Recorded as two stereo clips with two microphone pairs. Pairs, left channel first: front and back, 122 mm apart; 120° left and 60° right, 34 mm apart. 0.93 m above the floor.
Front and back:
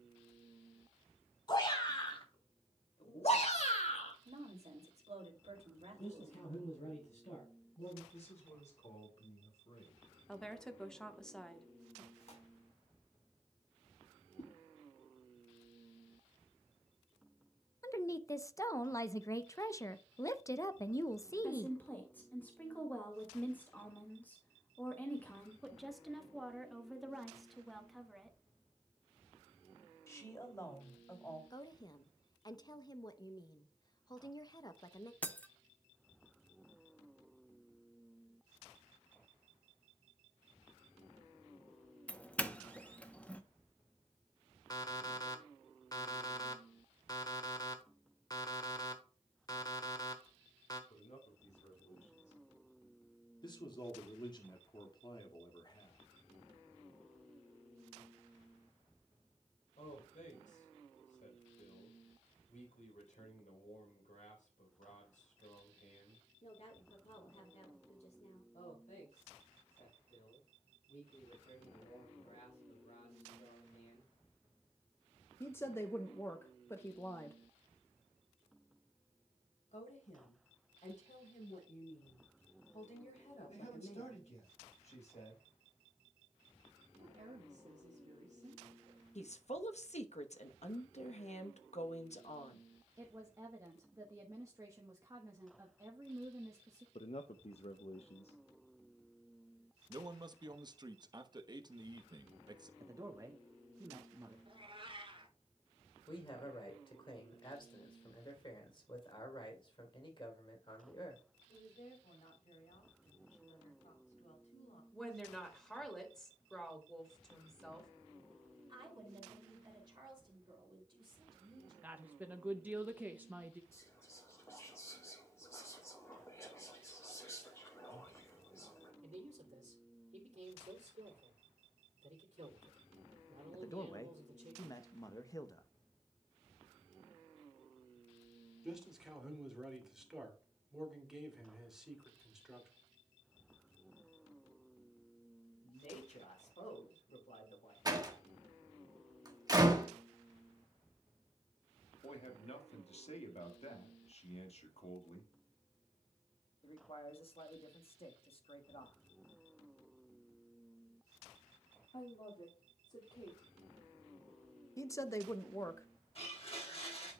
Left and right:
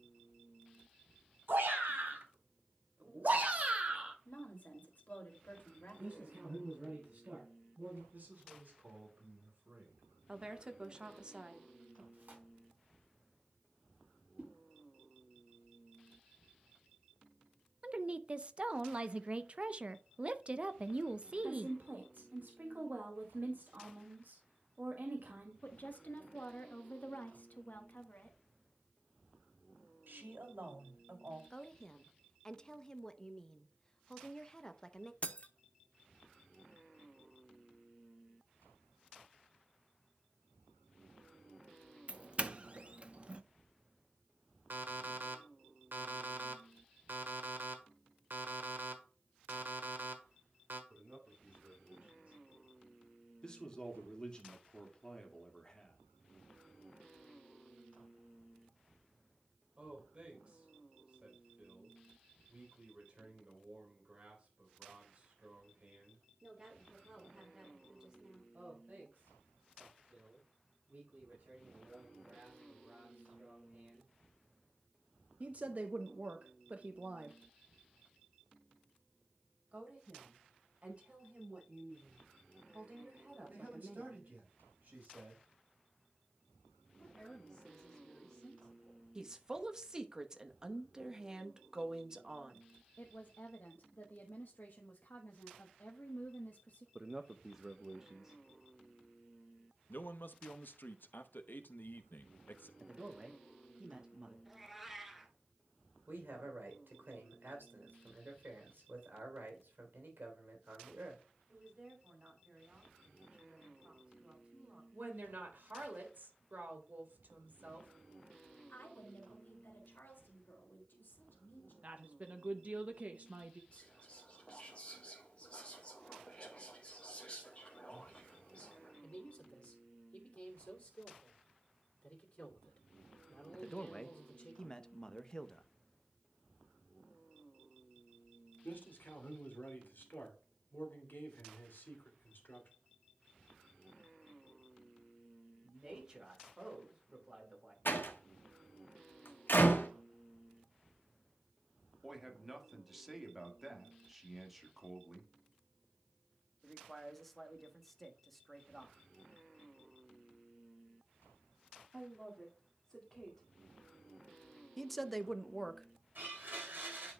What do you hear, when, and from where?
1.5 s a shout: 50° right, 4 m; by 4.2 s 5° left, 1.7 m
4.2 s a woman speaking: 155° left, 2.5 m
6.0 s a man speaking: 15° right, 5 m
8.1 s a man speaking: 25° right, 3.5 m
10.3 s a woman speaking: 70° right, 0.9 m
12.1 s tearing paper: 25° right, 4 m
14.4 s a whoosh: 5° right, 5.5 m
17.8 s a woman speaking: 35° right, 0.6 m
21.4 s a woman speaking: 70° right, 1.7 m
25.6 s a woman speaking: 90° left, 1.2 m
30.1 s a woman speaking: 65° right, 2.5 m
31.5 s a woman speaking: 50° left, 0.7 m
35.2 s breaking glass: 75° left, 0.8 m
42.1 s a doorbell: 65° right, 0.7 m
44.7 s an alarm clock: 55° right, 1.1 m
50.9 s a man speaking: 10° right, 3 m
53.4 s a man speaking: 50° left, 1.9 m
59.8 s a man speaking: straight ahead, 3.5 m
66.4 s a woman speaking: 5° left, 1.6 m
68.5 s a man speaking: 20° right, 5 m
75.4 s a woman speaking: 55° right, 0.7 m
79.7 s a woman speaking: 10° right, 4.5 m
83.5 s a man speaking: 25° right, 5 m
87.0 s a woman speaking: 170° right, 1.4 m
89.2 s a woman speaking: 10° left, 0.9 m
93.0 s a woman speaking: 115° left, 1.0 m
97.0 s a man speaking: 20° left, 0.6 m
99.9 s a man speaking: 125° left, 0.8 m
102.8 s a man speaking: 120° right, 0.9 m
104.5 s a cat meowing: 145° right, 1.4 m
106.1 s a man speaking: 50° right, 3 m
111.5 s a woman speaking: 5° right, 3.5 m
114.9 s a woman speaking: 85° right, 1.9 m
118.7 s a woman speaking: 130° left, 2.5 m
121.8 s a woman speaking: 100° right, 0.5 m
123.7 s whispering: 65° left, 1.6 m
129.0 s a man speaking: 165° left, 2.5 m
133.5 s a man speaking: 55° left, 0.7 m
138.6 s a man speaking: 95° left, 2.5 m
145.6 s a man speaking: 10° left, 3.5 m
147.8 s a door slam: 120° left, 1.3 m
152.0 s a man speaking: 25° left, 1.6 m
156.6 s a man speaking: 35° left, 1.4 m
161.9 s a woman speaking: 40° left, 2.0 m
164.8 s a woman speaking: 40° left, 0.6 m
166.2 s a blender: 35° right, 3.5 m